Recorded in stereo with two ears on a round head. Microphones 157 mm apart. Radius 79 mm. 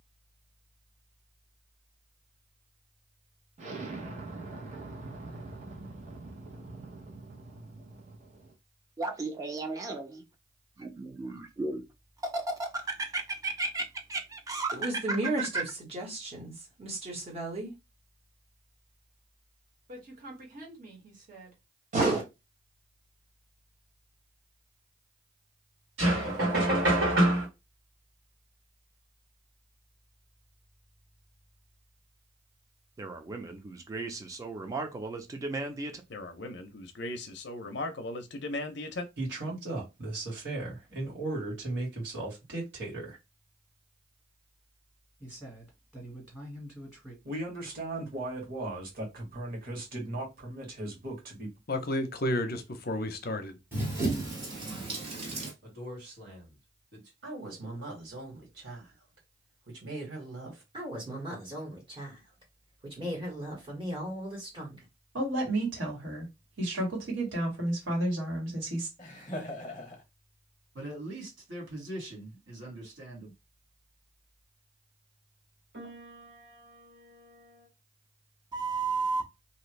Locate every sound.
3.6 s an explosion: 40° right (ahead or behind), 0.9 m
9.0 s laughter: 20° right (ahead or behind), 0.7 m
14.7 s a woman speaking: 35° right (ahead or behind), 1.4 m
19.9 s a woman speaking: 50° right (ahead or behind), 1.6 m
21.9 s a whoosh: 45° right (ahead or behind), 1.6 m
26.0 s knocking: 75° right (ahead or behind), 2.0 m
33.0 s a man speaking: 20° right (ahead or behind), 0.5 m
36.1 s a man speaking: 70° left (ahead or behind), 0.5 m
39.2 s a man speaking: 70° right (ahead or behind), 1.9 m
45.2 s a man speaking: 5° right (ahead or behind), 1.5 m
47.2 s a man speaking: 55° right (ahead or behind), 1.5 m
51.7 s a man speaking: 60° left (ahead or behind), 0.6 m
53.7 s running footsteps: 10° right (ahead or behind), 1.5 m; by 55.5 s 40° right (ahead or behind), 1.4 m
55.6 s a man speaking: 65° right (ahead or behind), 2 m
57.2 s a woman speaking: 70° right (ahead or behind), 1.8 m
60.7 s a woman speaking: 30° right (ahead or behind), 1.5 m
65.2 s a woman speaking: 80° right, 1.9 m
69.0 s laughter: 25° left (ahead or behind), 0.7 m
70.8 s a man speaking: 75° right (ahead or behind), 2.5 m
75.7 s a piano: 70° right (ahead or behind), 1.8 m
78.5 s a flute: 25° right (ahead or behind), 0.7 m